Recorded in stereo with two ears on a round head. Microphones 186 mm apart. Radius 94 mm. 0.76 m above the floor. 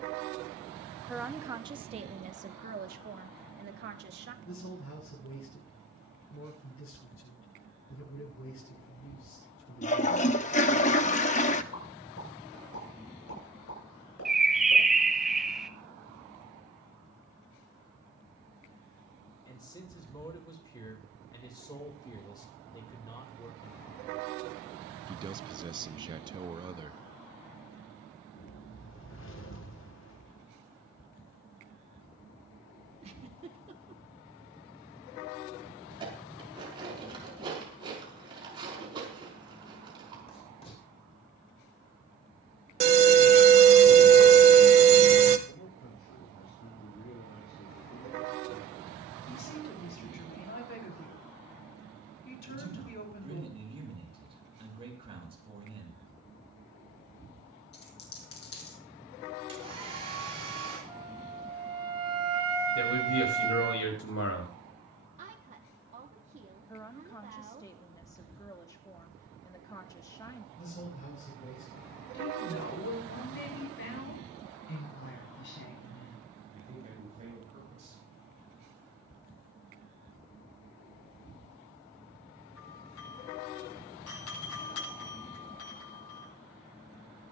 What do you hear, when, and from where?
1.1 s a woman speaking: centre (ahead or behind), 0.7 m; by 4.3 s 55° right (ahead or behind), 2 m
4.4 s a man speaking: 80° left, 9 m
9.8 s a toilet flushing: 35° left (ahead or behind), 0.8 m
11.7 s a pop: 85° left, 7 m
14.2 s a bird: centre (ahead or behind), 0.7 m
19.4 s a man speaking: 20° left (ahead or behind), 2.5 m
25.1 s a man speaking: 20° right (ahead or behind), 0.6 m
28.4 s a whoosh: 65° left (ahead or behind), 1.6 m
33.0 s a giggle: 30° right (ahead or behind), 1.5 m
35.9 s dishes clattering: 25° right (ahead or behind), 5.5 m
40.3 s writing: 25° left (ahead or behind), 5 m
42.8 s an alarm: 30° right (ahead or behind), 1.7 m
45.5 s a man speaking: 70° left (ahead or behind), 3 m
49.3 s a woman speaking: 55° left (ahead or behind), 4 m
52.4 s a man speaking: 25° right (ahead or behind), 7 m
57.7 s a dropped coin: 55° left (ahead or behind), 3 m
59.5 s a hair dryer: 30° right (ahead or behind), 6.5 m
60.9 s a flute: 25° right (ahead or behind), 3 m
62.8 s a man speaking: 65° left (ahead or behind), 5 m
65.2 s a woman speaking: 35° right (ahead or behind), 1.2 m
66.7 s a woman speaking: 15° left (ahead or behind), 1.5 m
70.6 s a man speaking: 35° left (ahead or behind), 6 m
72.1 s a woman speaking: 65° left (ahead or behind), 8 m
76.5 s a man speaking: 35° right (ahead or behind), 7 m
82.6 s a doorbell: 80° left, 9.5 m